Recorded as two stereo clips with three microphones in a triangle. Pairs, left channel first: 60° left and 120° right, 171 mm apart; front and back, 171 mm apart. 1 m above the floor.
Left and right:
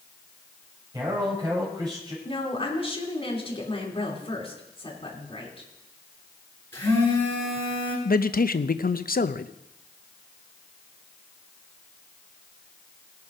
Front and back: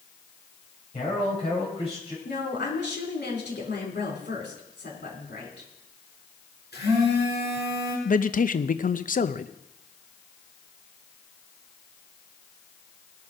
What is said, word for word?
Carol, Carol Christian... No, I must surely manage to get my umbrella first, said Button-Bright. Vegetation becomes accelerated.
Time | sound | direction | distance
0.9 | a man speaking | 55° right | 6.5 m
2.2 | a woman speaking | straight ahead | 3.5 m
6.7 | a phone buzzing | 20° right | 4.5 m
8.1 | a man speaking | 35° left | 0.6 m